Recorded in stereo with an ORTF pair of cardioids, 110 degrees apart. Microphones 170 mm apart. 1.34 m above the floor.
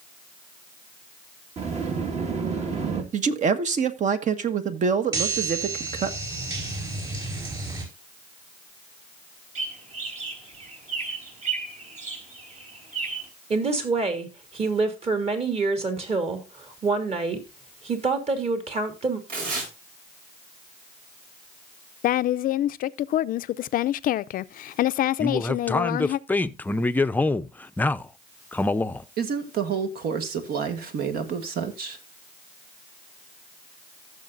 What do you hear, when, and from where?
1.6 s a sliding door: 40° right, 1.9 m
3.1 s a man speaking: 45° right, 1.4 m
5.1 s a chime: 25° right, 4.5 m
9.6 s a bird: 50° right, 3 m
13.5 s a woman speaking: 40° right, 3 m
19.3 s tearing paper: 60° right, 7.5 m
22.0 s a woman speaking: 55° left, 0.5 m
25.2 s a man speaking: 10° left, 0.6 m
29.2 s a woman speaking: 65° right, 2 m